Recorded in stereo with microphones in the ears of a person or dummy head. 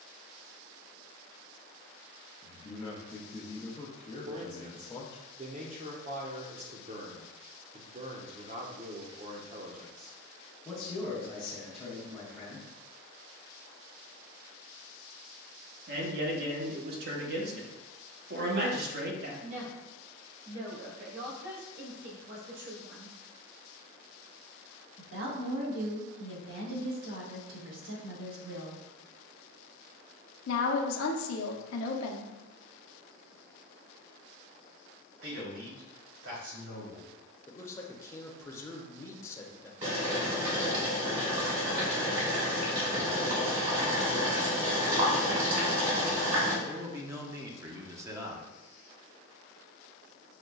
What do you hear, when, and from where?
2.4 s a man speaking: 25° left (ahead or behind), 0.6 m
4.3 s a man speaking: 30° right (ahead or behind), 0.7 m
10.7 s a man speaking: 20° left (ahead or behind), 1.2 m
15.9 s a man speaking: 65° right (ahead or behind), 0.9 m
19.4 s a woman speaking: 70° right (ahead or behind), 1.8 m
25.0 s a woman speaking: 80° right, 1.6 m
30.5 s a woman speaking: 75° left (ahead or behind), 0.8 m
35.2 s a man speaking: 75° right (ahead or behind), 1.9 m
37.5 s a man speaking: 10° left (ahead or behind), 0.7 m
39.8 s boiling: 35° right (ahead or behind), 1.8 m
46.6 s a man speaking: 20° right (ahead or behind), 0.6 m